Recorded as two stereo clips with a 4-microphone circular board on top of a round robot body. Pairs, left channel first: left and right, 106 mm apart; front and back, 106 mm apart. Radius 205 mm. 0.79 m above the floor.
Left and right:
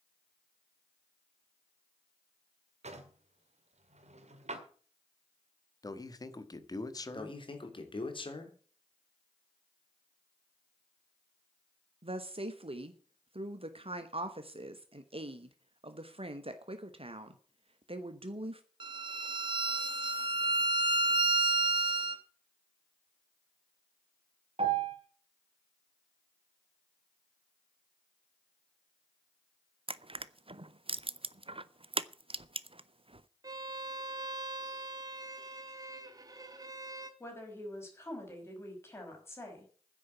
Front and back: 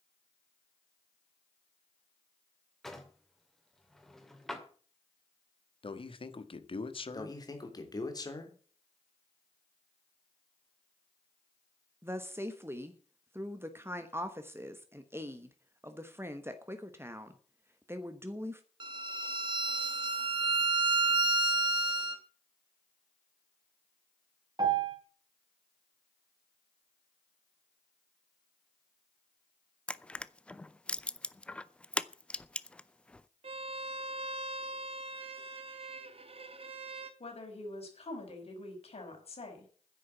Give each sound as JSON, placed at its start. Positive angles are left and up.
{"t": 2.8, "sound": "a drawer", "azimuth_deg": -85, "distance_m": 2.0}
{"t": 5.8, "sound": "a man speaking", "azimuth_deg": 35, "distance_m": 1.5}
{"t": 7.1, "sound": "a man speaking", "azimuth_deg": 55, "distance_m": 3.5}
{"t": 12.0, "sound": "a woman speaking", "azimuth_deg": -115, "distance_m": 1.3}
{"t": 18.8, "sound": "a violin", "azimuth_deg": -135, "distance_m": 0.9}
{"t": 24.6, "sound": "a piano", "azimuth_deg": -125, "distance_m": 2.0}
{"t": 29.9, "sound": "crushing", "azimuth_deg": -80, "distance_m": 0.9}
{"t": 33.4, "sound": "a violin", "azimuth_deg": -145, "distance_m": 0.7}
{"t": 37.2, "sound": "a woman speaking", "azimuth_deg": 25, "distance_m": 5.5}